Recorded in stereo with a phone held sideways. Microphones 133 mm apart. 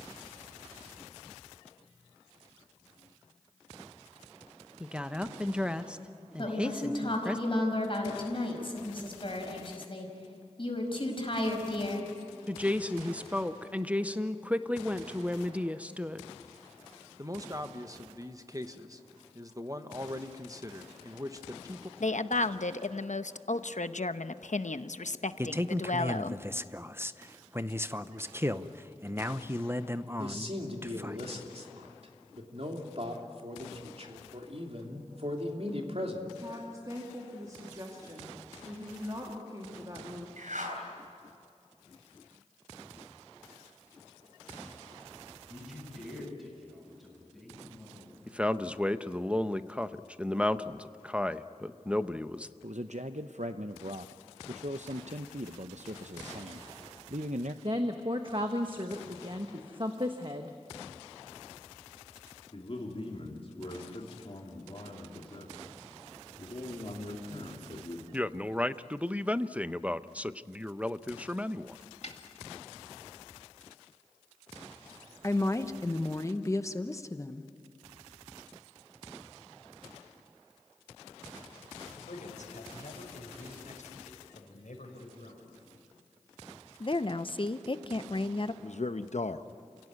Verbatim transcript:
He got up and dressed, and but hastened to talk any longer about it tonight, said Missus Bird anxiously. You were too tired, dear. To Jason he spoke, and Jason quickly went to where Medea stood. The most obvious of these cases is the one already considered, in which the people... They abounded in the most ultra-German opinions respecting the duello. He had taken command of the Visigoths when his father was killed, and now he led them on to, to fight. With no thought for the future, or even for the immediate present. Thanks for the suggestion, and he was not looking for that move. He found his way to the lonely cottage in the mountains of Kai, but nobody was there. It was a jagged fragment of rock, which rose some ten feet above the surface of the pond, leaving a neck. Then the poor traveling servant began to thump his head. The little demons were a bit strong and violent as ever. Only on their parents that you... You have no right to believe anything about such near relatives from anyone. I might, in the morning, be of service to them. There now, see, it can't rain yet. It was very dark.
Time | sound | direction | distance
4.8 | a woman speaking | 10° right (ahead or behind) | 1.0 m
6.4 | a woman speaking | 45° left (ahead or behind) | 5.5 m
12.5 | a woman speaking | 10° right (ahead or behind) | 0.7 m
17.2 | a man speaking | 25° right (ahead or behind) | 1.1 m
22.0 | a woman speaking | 70° left (ahead or behind) | 0.8 m
25.4 | a man speaking | 20° right (ahead or behind) | 0.7 m
30.2 | a man speaking | 55° right (ahead or behind) | 3 m
36.4 | a woman speaking | 30° right (ahead or behind) | 2.5 m
40.4 | a whoosh | 85° right | 3.5 m
45.5 | a man speaking | centre (ahead or behind) | 7.5 m
48.3 | a man speaking | 10° right (ahead or behind) | 0.7 m
52.6 | a man speaking | 70° right (ahead or behind) | 0.6 m
57.6 | a woman speaking | 40° right (ahead or behind) | 1.3 m
62.5 | a man speaking | 50° left (ahead or behind) | 3 m
68.1 | a man speaking | 10° right (ahead or behind) | 0.6 m
72.0 | a snare drum | 60° left (ahead or behind) | 2 m
75.2 | a woman speaking | 25° left (ahead or behind) | 1.0 m
82.0 | a man speaking | 80° left | 5 m
86.8 | a woman speaking | 40° left (ahead or behind) | 0.8 m
88.6 | a man speaking | 65° left (ahead or behind) | 0.8 m